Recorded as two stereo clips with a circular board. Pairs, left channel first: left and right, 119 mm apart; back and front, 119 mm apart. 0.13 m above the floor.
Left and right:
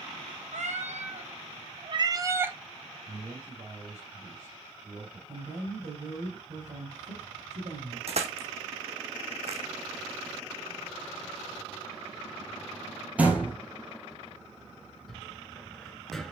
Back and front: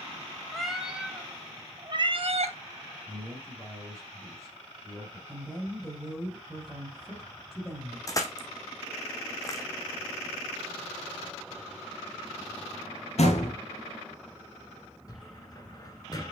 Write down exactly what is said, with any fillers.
And the antivirus is working. And then the load goes on foot to down.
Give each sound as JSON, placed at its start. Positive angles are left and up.
{"t": 0.5, "sound": "a cat meowing", "azimuth_deg": -90, "distance_m": 1.2}
{"t": 3.1, "sound": "a man speaking", "azimuth_deg": -100, "distance_m": 4.0}
{"t": 5.3, "sound": "a woman speaking", "azimuth_deg": -90, "distance_m": 4.5}
{"t": 8.1, "sound": "crushing", "azimuth_deg": -120, "distance_m": 1.4}
{"t": 13.2, "sound": "a door slam", "azimuth_deg": -170, "distance_m": 2.0}
{"t": 15.1, "sound": "a cupboard door", "azimuth_deg": 175, "distance_m": 1.2}